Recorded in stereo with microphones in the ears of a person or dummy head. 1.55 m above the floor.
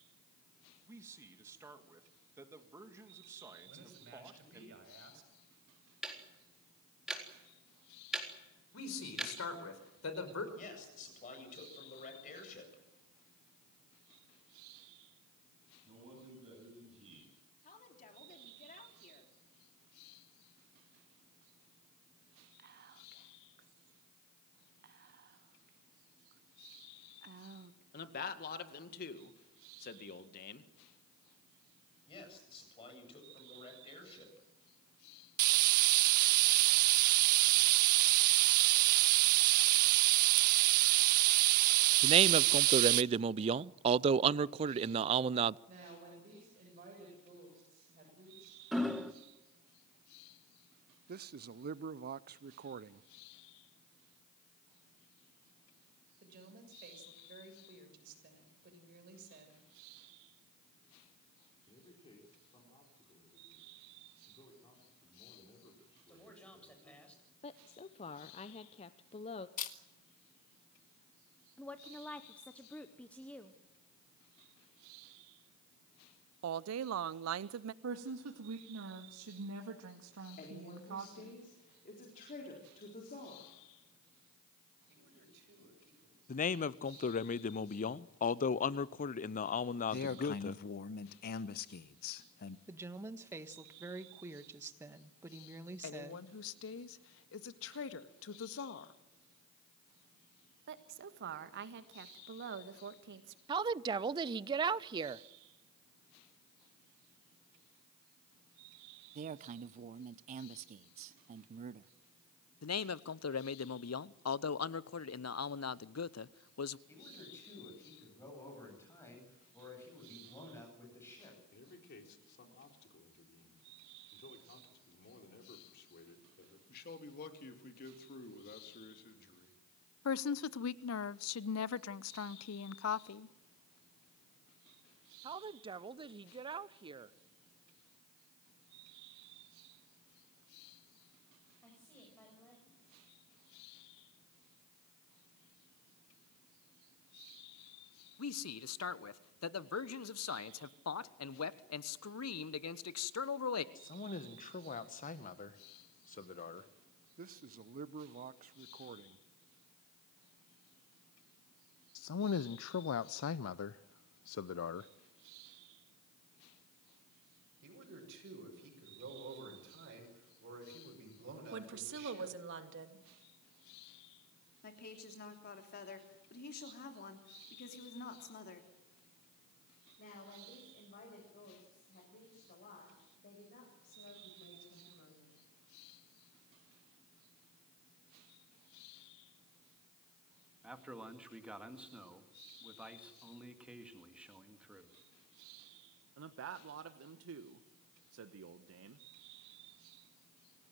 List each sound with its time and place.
0.8 s a man speaking: 15° right (ahead or behind), 2.5 m
3.6 s a man speaking: 70° right (ahead or behind), 7.5 m
6.0 s ticking: 5° right (ahead or behind), 3.5 m
8.7 s a man speaking: 80° left, 4.5 m
10.6 s a man speaking: 45° left (ahead or behind), 8.5 m
15.8 s a man speaking: 35° right (ahead or behind), 8.5 m
17.6 s a woman speaking: 45° left (ahead or behind), 4 m
22.6 s whispering: 50° right (ahead or behind), 1.2 m
27.9 s a man speaking: 50° left (ahead or behind), 2 m
32.1 s a man speaking: 30° left (ahead or behind), 8 m
35.4 s frying: 50° right (ahead or behind), 0.5 m
42.0 s a man speaking: 30° right (ahead or behind), 0.5 m
45.7 s a woman speaking: 45° right (ahead or behind), 8.5 m
48.7 s hammering: centre (ahead or behind), 0.8 m
51.1 s a man speaking: 45° right (ahead or behind), 0.7 m
56.2 s a woman speaking: 55° right (ahead or behind), 6.5 m
61.7 s a man speaking: 25° left (ahead or behind), 4.5 m
66.1 s a man speaking: 10° left (ahead or behind), 8 m
67.4 s a woman speaking: 35° left (ahead or behind), 0.8 m
69.6 s a camera shutter: 45° left (ahead or behind), 1.6 m
71.6 s a woman speaking: 5° left (ahead or behind), 0.9 m
76.4 s a woman speaking: 80° right, 0.5 m
77.8 s a woman speaking: 75° right (ahead or behind), 1.8 m
80.4 s a woman speaking: 45° left (ahead or behind), 4 m
84.9 s a man speaking: 65° right (ahead or behind), 8 m
86.3 s a man speaking: 40° left (ahead or behind), 0.6 m
89.9 s a man speaking: 45° left (ahead or behind), 0.8 m
92.7 s a woman speaking: 15° right (ahead or behind), 1.4 m
95.8 s a woman speaking: 70° left (ahead or behind), 1.6 m
100.7 s a woman speaking: 55° right (ahead or behind), 1.5 m
103.5 s a woman speaking: 25° right (ahead or behind), 0.6 m
109.2 s a man speaking: 40° right (ahead or behind), 0.5 m
112.6 s a man speaking: 75° left (ahead or behind), 0.8 m
116.9 s a man speaking: 15° left (ahead or behind), 9.5 m
121.5 s a man speaking: 60° left (ahead or behind), 4 m
126.7 s a man speaking: 55° left (ahead or behind), 3 m
130.1 s a woman speaking: 80° left, 0.7 m
135.2 s a woman speaking: 25° right (ahead or behind), 0.7 m
141.6 s a woman speaking: 10° left (ahead or behind), 6.5 m
148.2 s a man speaking: 85° left, 1.0 m
153.8 s a man speaking: 40° left (ahead or behind), 1.6 m
157.2 s a man speaking: 40° right (ahead or behind), 0.9 m
161.9 s a man speaking: 70° left (ahead or behind), 0.6 m
167.6 s a man speaking: 65° right (ahead or behind), 7 m
171.5 s a woman speaking: 70° right (ahead or behind), 2.5 m
174.6 s a woman speaking: 50° left (ahead or behind), 3 m
180.0 s a woman speaking: 45° left (ahead or behind), 6 m
183.8 s a woman speaking: 65° left (ahead or behind), 9 m
190.6 s a man speaking: 5° right (ahead or behind), 1.9 m
196.2 s a man speaking: 70° right (ahead or behind), 1.0 m